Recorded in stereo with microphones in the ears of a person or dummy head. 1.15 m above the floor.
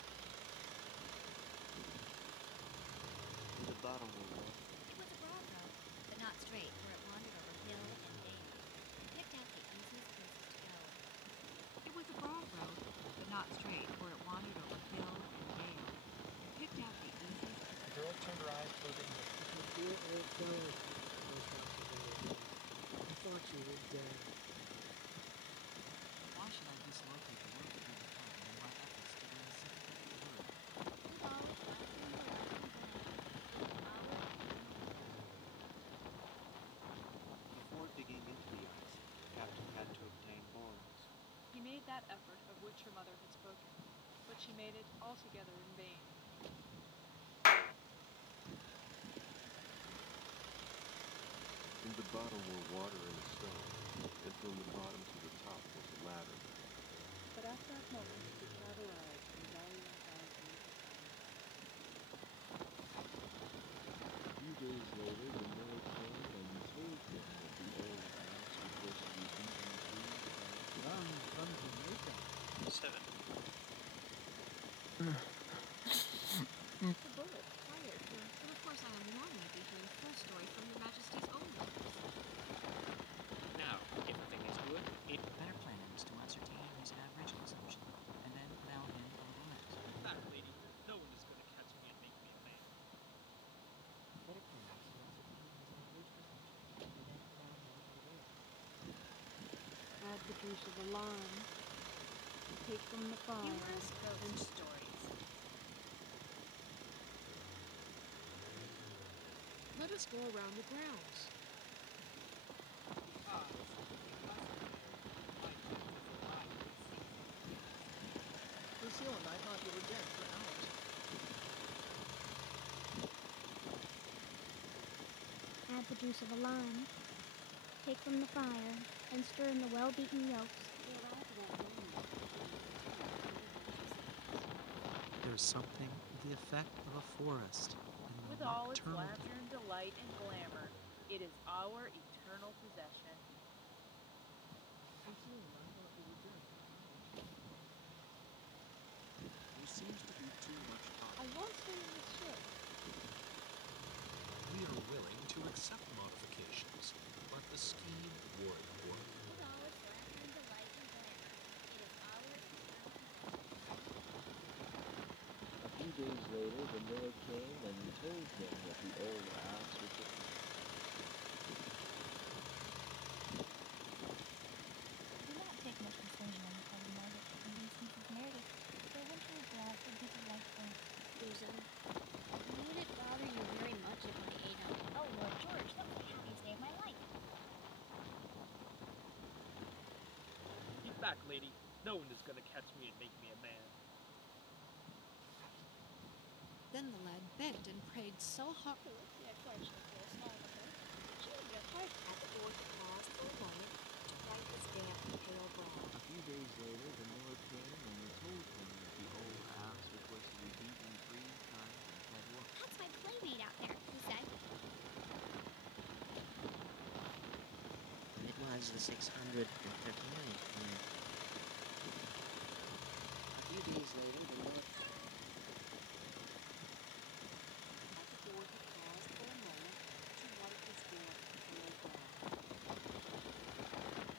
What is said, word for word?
The bottom will walk. It was a broad road, but not straight, for it wandered over hill and dale. It picked out the easiest places to go. It was a broad road, but not straight, for it wandered over hill and dale. It picked out the easiest. The girl turned her eyes moving. I thought she was dead. Why should I dislocate the work through the time in my efforts to win a sympathetic word? Before digging into the ice, the captain had to obtain borings. He made that effort of which her mother had spoken, but she made it altogether in vain. In the bottom were water and a stone, and from the bottom to the top was a ladder. But at that moment, the crowd arrived and Dahlia found him. A few days later, the mayor came and told him that the old house was supposed to be beaten through. Ram, come to Jamaica. Seven. The bullet fired. But of course I am longing to hear the full story from Your Majesty's own lips. Now, if the thing is good, it... Better plan is to ascertain his average consumption, and then allow him a little less. That lady, no one is going to catch me and make me a man. Better plan is to ascertain his average consumption, and then allow him a little less. Add the juice of the lime. Take from the fire. Humorous ghost stories. Let us go around the grounds. Lucille and I thought you were dead for hours. Add the juice of a lime. Take from the fire and stir in the well-beaten yolks. There's something of the effect of a forest. With all its laughter and delight and glamour, it is our eternal possession. There seems to be too much time. I won't stay in this ship. We are willing to accept modifications, but the scheme would work. With all its laughter and delight and glamour, it is our eternal possession. A few days later, the mayor came and told him that the old house was a... It did not take much persuasion on the part of Margaret to convince Missus Meredith that a winter abroad would be delightful. Susan, would it bother you very much if I ate out? Oh, Lord George, that was the happiest day of my life. Keep back, lady. No one is going to catch me and make me a man. Then the lad begged and prayed so hard. He had quite a small She would get hard at the door to pause for a moment to wipe his damp, pale brow. A few days later, the miller came and told him that the old house was supposed to be beaten three times and had work. That's my playmate out there, he said. It was the six hundred thirty-ninth year. A few days later, the miller...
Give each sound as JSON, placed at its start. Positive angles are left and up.
{"t": 3.5, "sound": "a man speaking", "side_deg": 65}
{"t": 4.9, "sound": "a woman speaking", "side_deg": 50}
{"t": 11.8, "sound": "a woman speaking", "side_deg": 15}
{"t": 17.9, "sound": "a man speaking", "side_deg": 0}
{"t": 19.4, "sound": "a man speaking", "side_deg": -60}
{"t": 26.3, "sound": "a man speaking", "side_deg": 80}
{"t": 31.1, "sound": "a woman speaking", "side_deg": -65}
{"t": 37.5, "sound": "a man speaking", "side_deg": 35}
{"t": 41.5, "sound": "a woman speaking", "side_deg": -5}
{"t": 47.5, "sound": "a clap", "side_deg": 45}
{"t": 51.8, "sound": "a man speaking", "side_deg": -5}
{"t": 57.4, "sound": "a woman speaking", "side_deg": 10}
{"t": 64.2, "sound": "a man speaking", "side_deg": 20}
{"t": 70.8, "sound": "a man speaking", "side_deg": 60}
{"t": 72.7, "sound": "a man speaking", "side_deg": 45}
{"t": 75.0, "sound": "crying", "side_deg": 20}
{"t": 77.0, "sound": "a woman speaking", "side_deg": 10}
{"t": 78.4, "sound": "a woman speaking", "side_deg": 70}
{"t": 83.5, "sound": "a man speaking", "side_deg": 60}
{"t": 85.3, "sound": "a man speaking", "side_deg": 75}
{"t": 89.9, "sound": "a man speaking", "side_deg": -80}
{"t": 94.2, "sound": "a man speaking", "side_deg": -40}
{"t": 100.0, "sound": "a woman speaking", "side_deg": 0}
{"t": 103.4, "sound": "a woman speaking", "side_deg": 60}
{"t": 109.8, "sound": "a woman speaking", "side_deg": -45}
{"t": 113.0, "sound": "a woman speaking", "side_deg": 45}
{"t": 118.8, "sound": "a woman speaking", "side_deg": 15}
{"t": 125.7, "sound": "a woman speaking", "side_deg": 60}
{"t": 130.9, "sound": "a woman speaking", "side_deg": -50}
{"t": 135.2, "sound": "a man speaking", "side_deg": -75}
{"t": 138.3, "sound": "a woman speaking", "side_deg": -10}
{"t": 145.0, "sound": "a woman speaking", "side_deg": -45}
{"t": 149.6, "sound": "a man speaking", "side_deg": -65}
{"t": 151.2, "sound": "a woman speaking", "side_deg": -20}
{"t": 154.4, "sound": "a man speaking", "side_deg": -80}
{"t": 159.3, "sound": "a woman speaking", "side_deg": -50}
{"t": 165.6, "sound": "a man speaking", "side_deg": -5}
{"t": 175.2, "sound": "a woman speaking", "side_deg": -35}
{"t": 181.2, "sound": "a woman speaking", "side_deg": -45}
{"t": 184.9, "sound": "a woman speaking", "side_deg": 35}
{"t": 190.8, "sound": "a man speaking", "side_deg": -5}
{"t": 196.7, "sound": "a woman speaking", "side_deg": 35}
{"t": 198.8, "sound": "a woman speaking", "side_deg": -30}
{"t": 202.1, "sound": "a woman speaking", "side_deg": 70}
{"t": 205.9, "sound": "a man speaking", "side_deg": -15}
{"t": 212.6, "sound": "a woman speaking", "side_deg": 55}
{"t": 218.2, "sound": "a man speaking", "side_deg": -50}
{"t": 223.4, "sound": "a man speaking", "side_deg": -85}
{"t": 224.7, "sound": "a cat meowing", "side_deg": -15}
{"t": 228.0, "sound": "a woman speaking", "side_deg": 55}